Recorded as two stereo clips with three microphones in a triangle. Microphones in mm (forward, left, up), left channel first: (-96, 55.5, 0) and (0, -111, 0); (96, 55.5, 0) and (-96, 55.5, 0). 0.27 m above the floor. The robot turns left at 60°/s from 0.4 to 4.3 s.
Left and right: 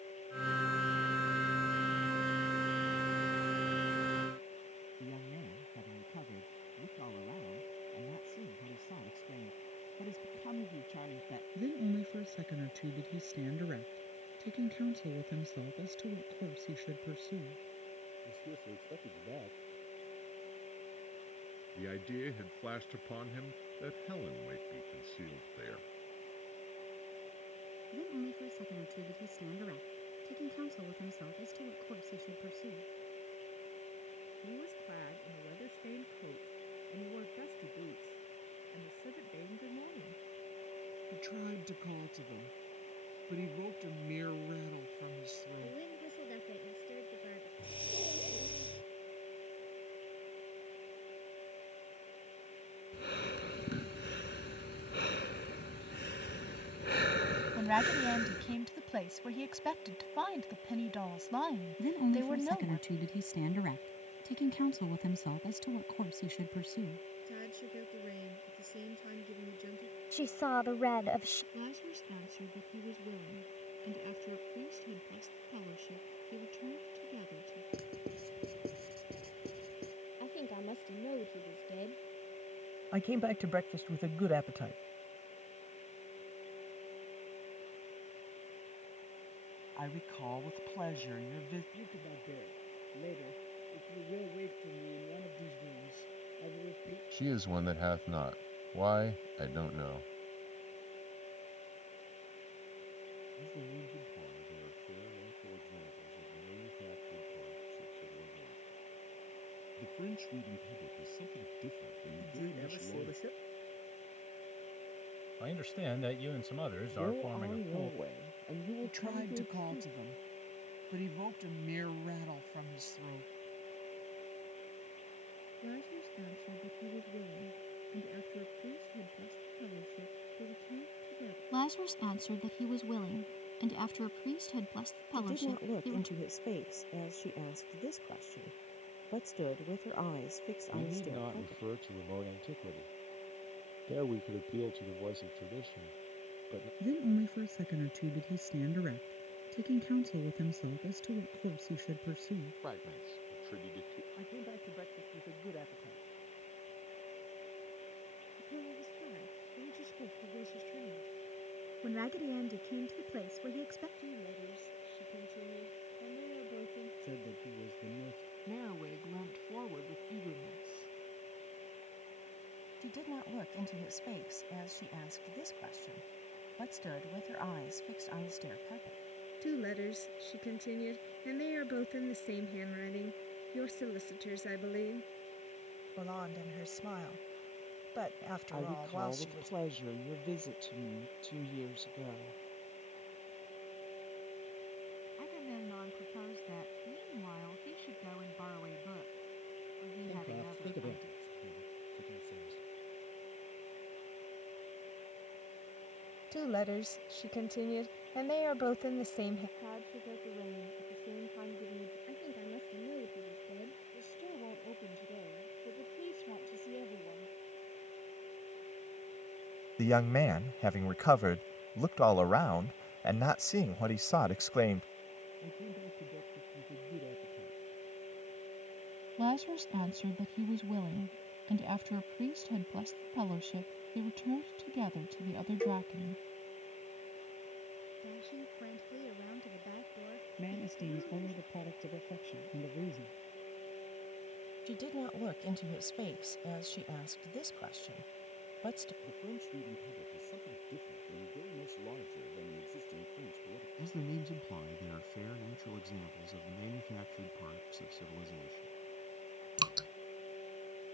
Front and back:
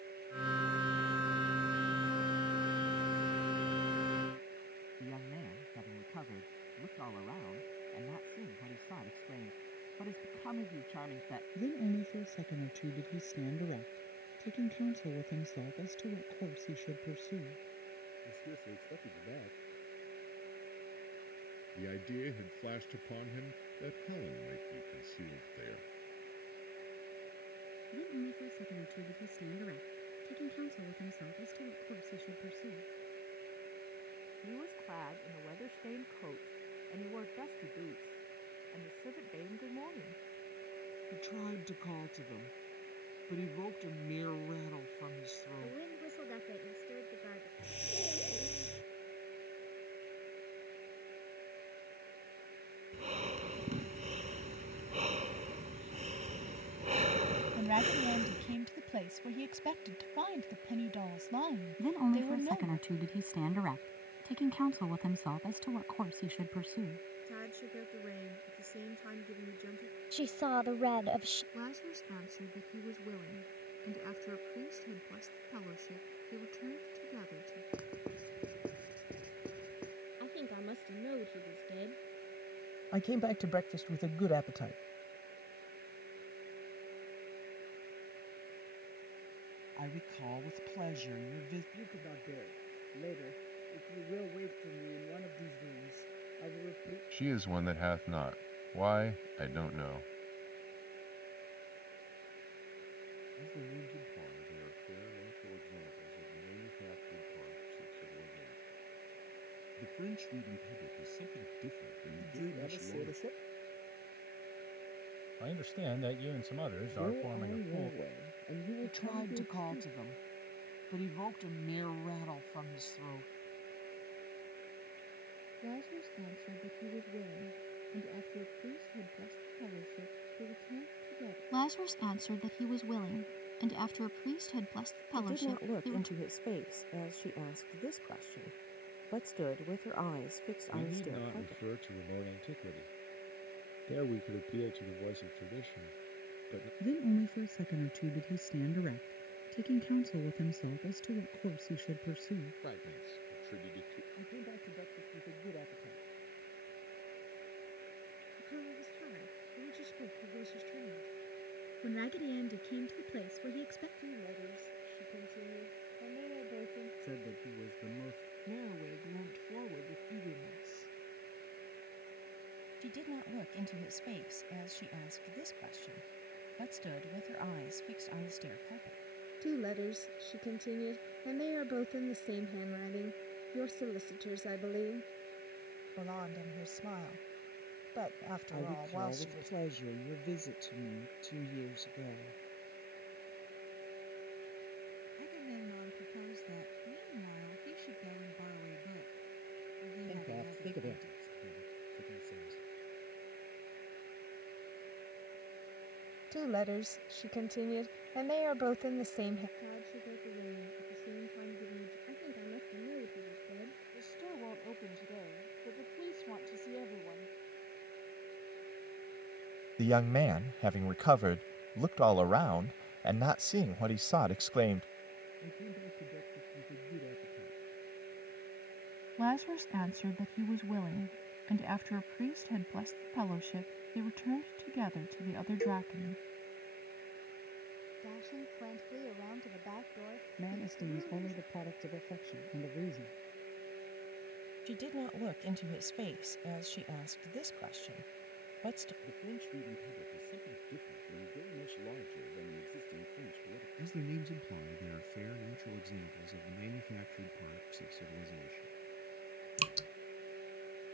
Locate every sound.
5.0 s a man speaking: 80° left
11.6 s a woman speaking: 50° right
18.2 s a man speaking: 5° left
21.8 s a man speaking: 35° left
27.9 s a woman speaking: 10° left
34.4 s a woman speaking: 95° left
41.1 s a woman speaking: 50° right
45.6 s a woman speaking: 75° left
47.6 s breathing: 60° left
52.9 s breathing: 130° left
57.6 s a woman speaking: 145° right
61.8 s a woman speaking: 100° left
67.3 s a woman speaking: 100° right
70.1 s a woman speaking: 175° right
71.5 s a woman speaking: 105° right
77.7 s writing: 95° right
80.2 s a woman speaking: 165° left
82.9 s a man speaking: 5° right
89.8 s a woman speaking: 160° right
91.7 s a man speaking: 75° left
97.1 s a man speaking: 100° right
103.4 s a man speaking: 65° left
109.8 s a man speaking: 155° left
112.1 s a man speaking: 125° left
115.4 s a man speaking: 155° right
116.9 s a man speaking: 35° left
118.8 s a woman speaking: 55° right
125.6 s a woman speaking: 115° left
131.5 s a woman speaking: 65° left
135.1 s a woman speaking: 65° left
140.7 s a man speaking: 5° left
146.8 s a woman speaking: 35° right
152.6 s a man speaking: 25° left
154.2 s a man speaking: 40° left
158.4 s a woman speaking: 165° left
161.8 s a woman speaking: 15° left
164.0 s a woman speaking: 135° left
167.0 s a man speaking: 75° left
168.5 s a woman speaking: 145° right
172.8 s a woman speaking: 170° right
179.4 s a woman speaking: 115° left
186.0 s a woman speaking: 155° right
188.5 s a woman speaking: 35° left
195.2 s a woman speaking: 160° right
200.1 s a man speaking: 140° left
206.3 s a woman speaking: 150° left
209.6 s a woman speaking: 20° left
212.1 s a woman speaking: 160° left
213.9 s a woman speaking: 70° left
219.8 s a man speaking: 170° left
225.4 s a man speaking: 5° right
229.2 s a woman speaking: 105° right
235.6 s a cowbell: 35° left
238.0 s a woman speaking: 110° left
240.4 s a man speaking: 70° left
244.7 s a woman speaking: 160° left
249.0 s a man speaking: 45° left
253.8 s a man speaking: 175° right
259.6 s dripping: 125° right